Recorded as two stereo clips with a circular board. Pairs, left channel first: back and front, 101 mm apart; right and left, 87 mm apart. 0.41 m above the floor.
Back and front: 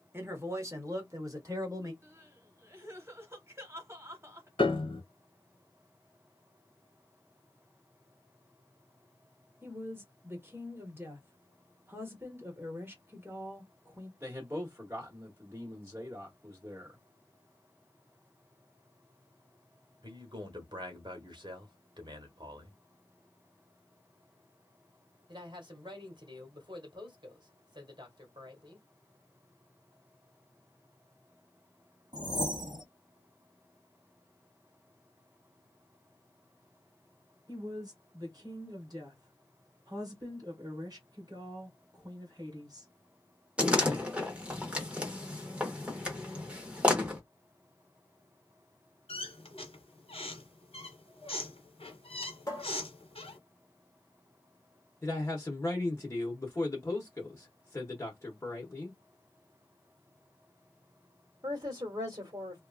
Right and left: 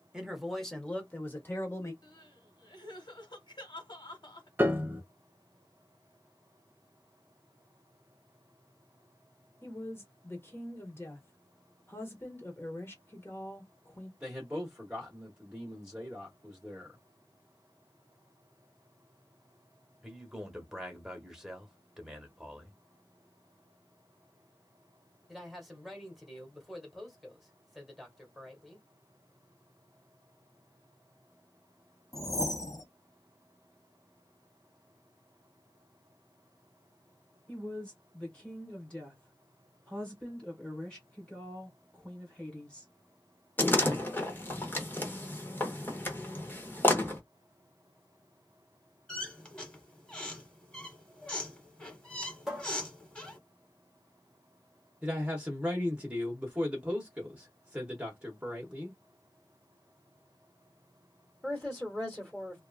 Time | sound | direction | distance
0.1 | a man speaking | 25° left | 0.8 m
2.0 | crying | 65° right | 0.9 m
4.6 | a piano | 160° left | 0.8 m
9.6 | a woman speaking | 50° right | 1.1 m
14.2 | a man speaking | 30° left | 1.1 m
20.0 | a man speaking | 10° left | 1.1 m
25.3 | a man speaking | 5° left | 1.3 m
32.1 | a whoosh | 45° right | 0.6 m
37.5 | a woman speaking | 15° right | 1.6 m
43.6 | a door slam | 60° right | 0.9 m
49.1 | a squeak | 170° right | 1.2 m
52.5 | a cupboard door | 175° left | 1.2 m
55.0 | a man speaking | 155° left | 0.8 m
61.4 | a woman speaking | straight ahead | 1.4 m